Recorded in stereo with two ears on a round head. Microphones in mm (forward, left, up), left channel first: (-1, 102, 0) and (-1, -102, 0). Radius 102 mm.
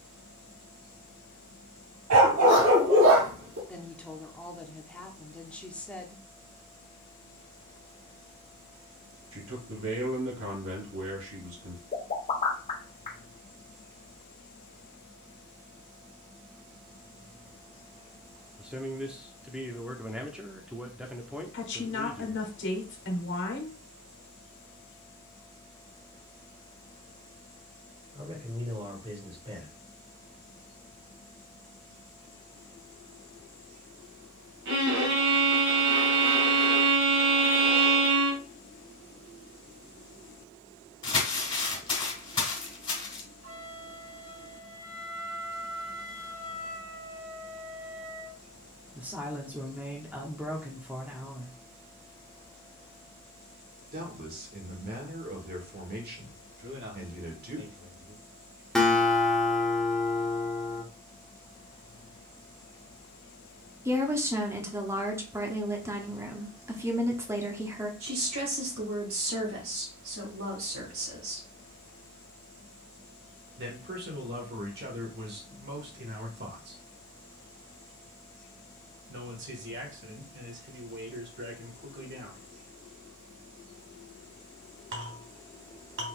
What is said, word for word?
Then he told her all that had happened, and she said, she took the veil in the convent where she was confined. Assuming this to be the work of an amateur, to what definite point? Had she not enough dates and wine? I reckon we know our business better. The silence remained unbroken for an hour. Doubtless in the manner of their formation, True enough. And in a duty. Pierre was shown into the large, brightly lit dining room. A few minutes later he heard, she stresses the word service, so love services. That personal love for each other was most in our thoughts. No one sees the accident, and his heavy waiters drag him quickly down.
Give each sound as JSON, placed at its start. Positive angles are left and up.
{"t": 2.1, "sound": "a dog barking", "side_deg": -75, "distance_m": 1.8}
{"t": 3.7, "sound": "a woman speaking", "side_deg": 5, "distance_m": 0.9}
{"t": 9.3, "sound": "a man speaking", "side_deg": -60, "distance_m": 2.0}
{"t": 11.9, "sound": "a pop", "side_deg": 30, "distance_m": 1.8}
{"t": 18.6, "sound": "a man speaking", "side_deg": -5, "distance_m": 0.8}
{"t": 21.5, "sound": "a woman speaking", "side_deg": 55, "distance_m": 1.6}
{"t": 28.1, "sound": "a man speaking", "side_deg": -25, "distance_m": 2.0}
{"t": 34.6, "sound": "a violin", "side_deg": -55, "distance_m": 3.0}
{"t": 41.0, "sound": "crumpling", "side_deg": 20, "distance_m": 2.5}
{"t": 43.4, "sound": "a flute", "side_deg": -65, "distance_m": 2.5}
{"t": 48.9, "sound": "a woman speaking", "side_deg": -5, "distance_m": 1.0}
{"t": 53.9, "sound": "a man speaking", "side_deg": -45, "distance_m": 2.0}
{"t": 56.6, "sound": "a man speaking", "side_deg": -60, "distance_m": 2.0}
{"t": 58.8, "sound": "a guitar", "side_deg": 0, "distance_m": 1.2}
{"t": 63.9, "sound": "a woman speaking", "side_deg": -10, "distance_m": 0.9}
{"t": 68.0, "sound": "a woman speaking", "side_deg": -60, "distance_m": 3.0}
{"t": 73.6, "sound": "a man speaking", "side_deg": -45, "distance_m": 1.7}
{"t": 79.1, "sound": "a man speaking", "side_deg": -55, "distance_m": 1.8}
{"t": 84.9, "sound": "a clink", "side_deg": -60, "distance_m": 3.0}